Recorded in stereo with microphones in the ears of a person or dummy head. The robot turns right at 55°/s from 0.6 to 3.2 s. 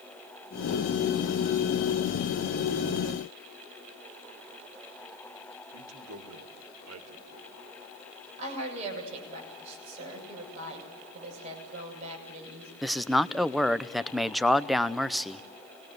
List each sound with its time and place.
5.7 s a man speaking: 85° right, 2.5 m
8.4 s a woman speaking: 35° right (ahead or behind), 7.5 m
12.8 s a man speaking: 5° right (ahead or behind), 0.7 m